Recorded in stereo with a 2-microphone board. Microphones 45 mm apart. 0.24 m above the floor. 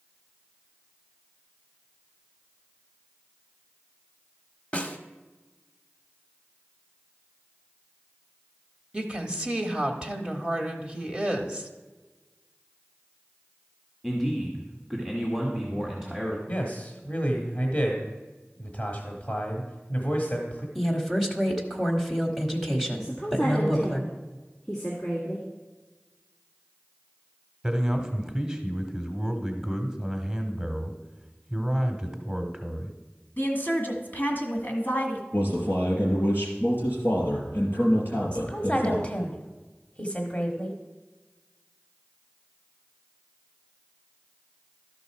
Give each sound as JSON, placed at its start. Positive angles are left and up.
{"t": 4.7, "sound": "a snare drum", "side_deg": 30, "distance_m": 0.8}
{"t": 8.9, "sound": "a woman speaking", "side_deg": -20, "distance_m": 1.0}
{"t": 14.0, "sound": "a man speaking", "side_deg": -5, "distance_m": 1.4}
{"t": 16.5, "sound": "a man speaking", "side_deg": 30, "distance_m": 1.1}
{"t": 20.8, "sound": "a woman speaking", "side_deg": 0, "distance_m": 1.2}
{"t": 23.0, "sound": "a woman speaking", "side_deg": 10, "distance_m": 1.8}
{"t": 27.6, "sound": "a man speaking", "side_deg": -10, "distance_m": 0.9}
{"t": 33.4, "sound": "a woman speaking", "side_deg": 40, "distance_m": 2.0}
{"t": 35.3, "sound": "a man speaking", "side_deg": 50, "distance_m": 4.0}
{"t": 38.3, "sound": "a woman speaking", "side_deg": 25, "distance_m": 1.0}